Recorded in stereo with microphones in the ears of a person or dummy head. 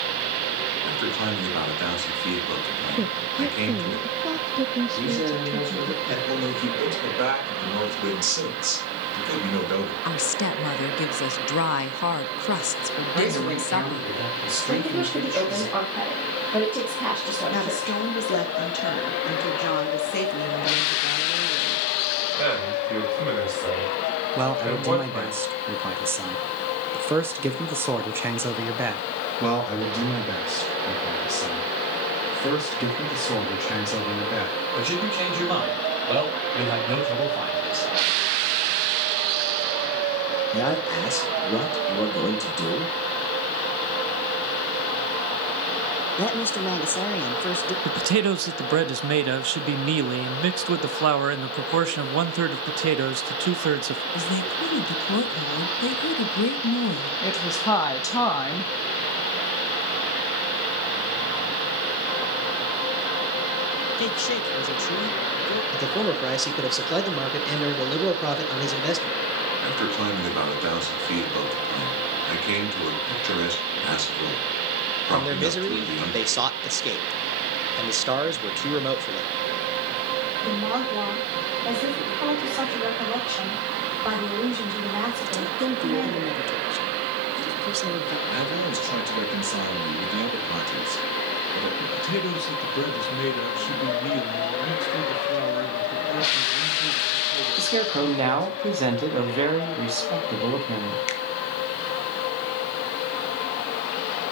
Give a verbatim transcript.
After climbing about a thousand feet above the ground, I came to it. These animals were the pet will make you into the back of the North Wind since. There could be no doubt. Our stepmother gives us dry, hard crusts for dinner and supper. Spring fish for the open are petted, but it takes cash to start. Not a stone was left unturned until John was safely in the Well, I will do my best, replied his son. But first, give me the sword which hangs over your bed. Well, I will do my best, replied his son. First, give me the sword which hangs over your bed. But should you change your mind, well, you'll have no trouble finding it. May I ask what you are going to do? Let Mister Mangasarian first do... The potatoes that the bread is made of should be mealy and mixed with the flour in the proportion of one-third of potatoes to two-thirds of... As they quitted the courtyard, they heard a great noise. It was high time. Shake, shake, was it true? At the former price, he could have supplied the market and earned a liberal profit on his investment. After climbing about a thousand feet above the plain, I came to a picturesque mass of road. From their misery, they sought escape, and the stars were too remote for them. The Magua, as if called to such a recollection by the allusion to the massacre, think the order never touched. It is personal effect. I have always tried to reconcile you with the other parties, but the potatoes that the bread is made of should be mealy and mixed with the flour in the proportion of one-third. The Scarecrow now presented a very respectable appearance.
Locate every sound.
0.8 s a man speaking: 80° right, 3.5 m
3.0 s a woman speaking: 20° right (ahead or behind), 0.6 m
4.9 s a man speaking: 40° right (ahead or behind), 3.5 m
6.2 s a man speaking: 75° right (ahead or behind), 3.5 m
10.1 s a woman speaking: 70° left (ahead or behind), 0.6 m
13.1 s a man speaking: 55° right (ahead or behind), 3 m
14.7 s a woman speaking: 10° right (ahead or behind), 2.5 m
17.5 s a woman speaking: 50° left (ahead or behind), 1.4 m
22.4 s a man speaking: 10° right (ahead or behind), 4.5 m
24.4 s a man speaking: 15° right (ahead or behind), 0.6 m
29.4 s a man speaking: 5° left (ahead or behind), 1.9 m
34.8 s a man speaking: 30° right (ahead or behind), 4.5 m
40.5 s a man speaking: 10° left (ahead or behind), 0.9 m
46.2 s a woman speaking: 10° left (ahead or behind), 0.6 m
47.9 s a man speaking: 80° right, 0.6 m
54.1 s a woman speaking: 80° left, 1.2 m
57.2 s a woman speaking: 15° left (ahead or behind), 1.1 m
64.0 s a man speaking: 65° left (ahead or behind), 0.6 m
65.7 s a man speaking: centre (ahead or behind), 1.0 m
69.6 s a man speaking: 80° right, 3.5 m
75.1 s a man speaking: 15° right (ahead or behind), 0.5 m
80.4 s a woman speaking: 20° right (ahead or behind), 5 m
85.3 s a woman speaking: 35° right (ahead or behind), 0.7 m
88.3 s a man speaking: 65° right (ahead or behind), 1.9 m
91.8 s a man speaking: 60° left (ahead or behind), 1.5 m
97.6 s a man speaking: 30° right (ahead or behind), 1.2 m
101.1 s a finger snap: 30° left (ahead or behind), 0.5 m